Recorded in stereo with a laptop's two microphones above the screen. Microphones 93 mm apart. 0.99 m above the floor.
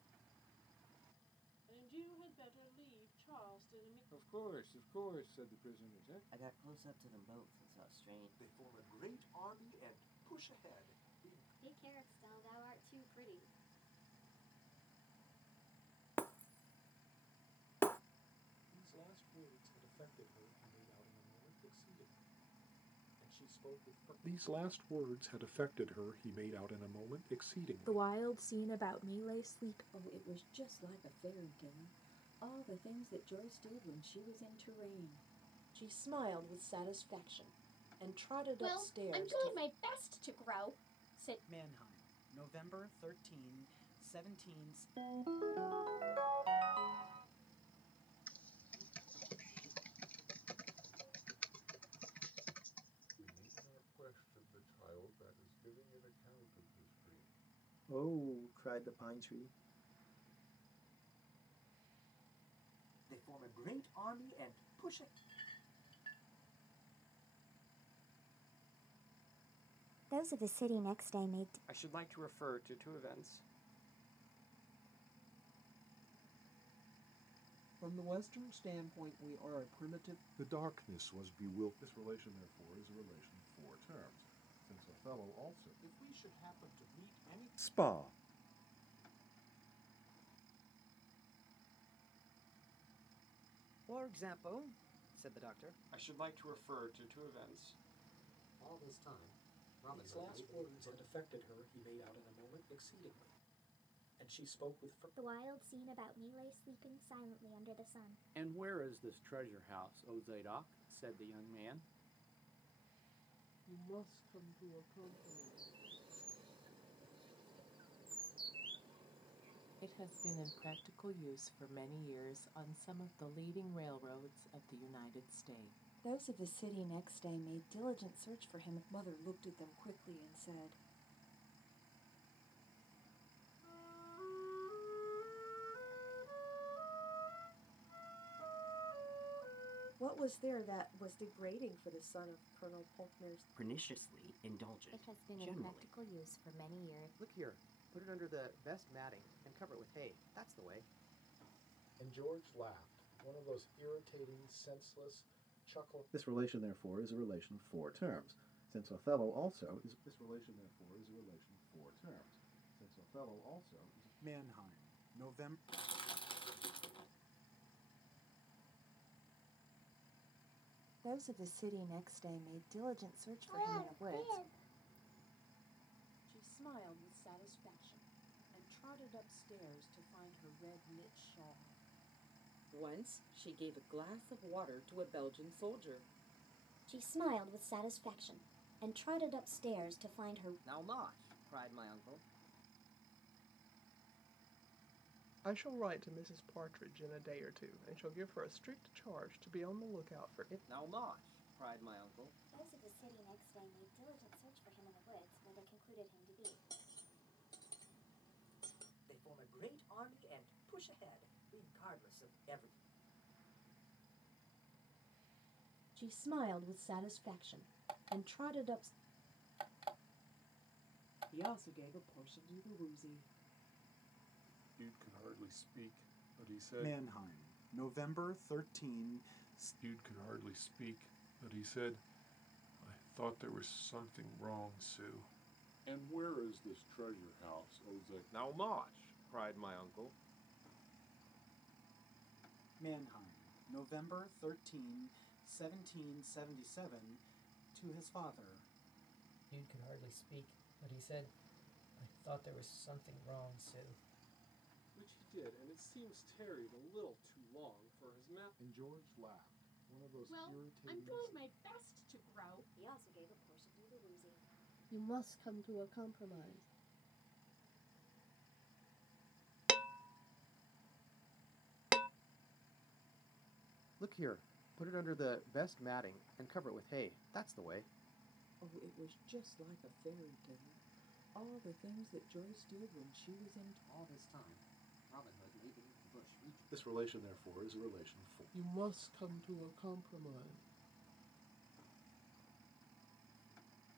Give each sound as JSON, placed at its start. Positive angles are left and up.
{"t": 1.7, "sound": "a woman speaking", "side_deg": 75, "distance_m": 3.0}
{"t": 4.1, "sound": "a man speaking", "side_deg": 55, "distance_m": 1.1}
{"t": 6.3, "sound": "a man speaking", "side_deg": -75, "distance_m": 1.2}
{"t": 8.4, "sound": "a man speaking", "side_deg": 60, "distance_m": 3.0}
{"t": 11.6, "sound": "a woman speaking", "side_deg": 75, "distance_m": 3.5}
{"t": 16.2, "sound": "breaking glass", "side_deg": 25, "distance_m": 0.8}
{"t": 18.7, "sound": "a man speaking", "side_deg": 70, "distance_m": 2.5}
{"t": 24.2, "sound": "a man speaking", "side_deg": -15, "distance_m": 1.0}
{"t": 27.9, "sound": "a woman speaking", "side_deg": 40, "distance_m": 0.8}
{"t": 29.9, "sound": "a woman speaking", "side_deg": 80, "distance_m": 2.5}
{"t": 35.8, "sound": "a woman speaking", "side_deg": -60, "distance_m": 1.7}
{"t": 38.6, "sound": "a woman speaking", "side_deg": 55, "distance_m": 2.0}
{"t": 41.5, "sound": "a man speaking", "side_deg": 10, "distance_m": 0.8}
{"t": 45.0, "sound": "a ringtone", "side_deg": -85, "distance_m": 0.8}
{"t": 48.3, "sound": "typing on a keyboard", "side_deg": 15, "distance_m": 0.5}
{"t": 53.2, "sound": "a man speaking", "side_deg": 70, "distance_m": 3.5}
{"t": 57.9, "sound": "a man speaking", "side_deg": 35, "distance_m": 1.0}
{"t": 63.1, "sound": "a man speaking", "side_deg": 50, "distance_m": 2.0}
{"t": 65.2, "sound": "a clink", "side_deg": 70, "distance_m": 1.0}
{"t": 70.1, "sound": "a woman speaking", "side_deg": -30, "distance_m": 0.6}
{"t": 71.7, "sound": "a man speaking", "side_deg": 30, "distance_m": 0.7}
{"t": 77.8, "sound": "a woman speaking", "side_deg": -35, "distance_m": 0.9}
{"t": 80.4, "sound": "a man speaking", "side_deg": -40, "distance_m": 0.5}
{"t": 81.8, "sound": "a man speaking", "side_deg": -30, "distance_m": 0.8}
{"t": 85.8, "sound": "a woman speaking", "side_deg": 65, "distance_m": 2.5}
{"t": 87.6, "sound": "a man speaking", "side_deg": 30, "distance_m": 0.5}
{"t": 93.9, "sound": "a man speaking", "side_deg": -15, "distance_m": 0.9}
{"t": 95.9, "sound": "a man speaking", "side_deg": -80, "distance_m": 1.7}
{"t": 98.6, "sound": "a man speaking", "side_deg": 75, "distance_m": 3.5}
{"t": 99.9, "sound": "a man speaking", "side_deg": 65, "distance_m": 3.0}
{"t": 105.2, "sound": "a woman speaking", "side_deg": -55, "distance_m": 0.6}
{"t": 108.3, "sound": "a man speaking", "side_deg": -20, "distance_m": 0.6}
{"t": 113.7, "sound": "a woman speaking", "side_deg": 60, "distance_m": 1.0}
{"t": 115.0, "sound": "a bird", "side_deg": -75, "distance_m": 1.5}
{"t": 119.8, "sound": "a woman speaking", "side_deg": 45, "distance_m": 1.1}
{"t": 126.0, "sound": "a woman speaking", "side_deg": 65, "distance_m": 1.1}
{"t": 128.9, "sound": "a woman speaking", "side_deg": 80, "distance_m": 1.1}
{"t": 133.6, "sound": "a flute", "side_deg": 40, "distance_m": 1.9}
{"t": 140.0, "sound": "a woman speaking", "side_deg": 70, "distance_m": 1.4}
{"t": 143.6, "sound": "a woman speaking", "side_deg": 15, "distance_m": 1.1}
{"t": 144.9, "sound": "a woman speaking", "side_deg": 40, "distance_m": 0.9}
{"t": 147.2, "sound": "a man speaking", "side_deg": -40, "distance_m": 0.7}
{"t": 152.0, "sound": "a man speaking", "side_deg": 75, "distance_m": 3.5}
{"t": 156.1, "sound": "a man speaking", "side_deg": -30, "distance_m": 0.9}
{"t": 160.1, "sound": "a man speaking", "side_deg": 55, "distance_m": 1.2}
{"t": 164.2, "sound": "a man speaking", "side_deg": -30, "distance_m": 0.6}
{"t": 165.7, "sound": "crushing", "side_deg": 70, "distance_m": 2.0}
{"t": 171.0, "sound": "a woman speaking", "side_deg": -40, "distance_m": 1.2}
{"t": 173.5, "sound": "a child speaking", "side_deg": 70, "distance_m": 1.6}
{"t": 176.3, "sound": "a woman speaking", "side_deg": 50, "distance_m": 1.7}
{"t": 182.7, "sound": "a woman speaking", "side_deg": -70, "distance_m": 1.5}
{"t": 186.9, "sound": "a woman speaking", "side_deg": -75, "distance_m": 1.5}
{"t": 190.7, "sound": "a man speaking", "side_deg": -50, "distance_m": 1.0}
{"t": 195.4, "sound": "a woman speaking", "side_deg": -10, "distance_m": 0.7}
{"t": 200.7, "sound": "a man speaking", "side_deg": -45, "distance_m": 1.4}
{"t": 202.5, "sound": "a woman speaking", "side_deg": 75, "distance_m": 2.5}
{"t": 206.4, "sound": "cutlery clinking", "side_deg": 45, "distance_m": 0.9}
{"t": 209.1, "sound": "a man speaking", "side_deg": 70, "distance_m": 3.0}
{"t": 216.0, "sound": "a woman speaking", "side_deg": -75, "distance_m": 1.2}
{"t": 217.9, "sound": "an alarm clock", "side_deg": -85, "distance_m": 1.5}
{"t": 221.3, "sound": "a woman speaking", "side_deg": 75, "distance_m": 1.3}
{"t": 224.8, "sound": "a man speaking", "side_deg": -40, "distance_m": 1.5}
{"t": 226.8, "sound": "a man speaking", "side_deg": 35, "distance_m": 0.9}
{"t": 229.8, "sound": "a man speaking", "side_deg": 15, "distance_m": 1.0}
{"t": 235.9, "sound": "a man speaking", "side_deg": 70, "distance_m": 1.2}
{"t": 238.3, "sound": "a man speaking", "side_deg": 15, "distance_m": 0.9}
{"t": 242.8, "sound": "a man speaking", "side_deg": 50, "distance_m": 2.0}
{"t": 249.5, "sound": "a man speaking", "side_deg": 80, "distance_m": 3.5}
{"t": 255.0, "sound": "a man speaking", "side_deg": 50, "distance_m": 2.5}
{"t": 258.6, "sound": "a man speaking", "side_deg": -55, "distance_m": 1.3}
{"t": 260.3, "sound": "a woman speaking", "side_deg": 45, "distance_m": 2.0}
{"t": 262.8, "sound": "a woman speaking", "side_deg": 75, "distance_m": 3.5}
{"t": 264.9, "sound": "a woman speaking", "side_deg": 50, "distance_m": 1.2}
{"t": 269.7, "sound": "dishes clattering", "side_deg": -10, "distance_m": 0.8}
{"t": 274.0, "sound": "a man speaking", "side_deg": 50, "distance_m": 0.5}
{"t": 278.6, "sound": "a woman speaking", "side_deg": -60, "distance_m": 1.4}
{"t": 283.9, "sound": "a man speaking", "side_deg": 45, "distance_m": 1.8}
{"t": 286.7, "sound": "a man speaking", "side_deg": -85, "distance_m": 1.7}
{"t": 288.5, "sound": "a woman speaking", "side_deg": -65, "distance_m": 1.0}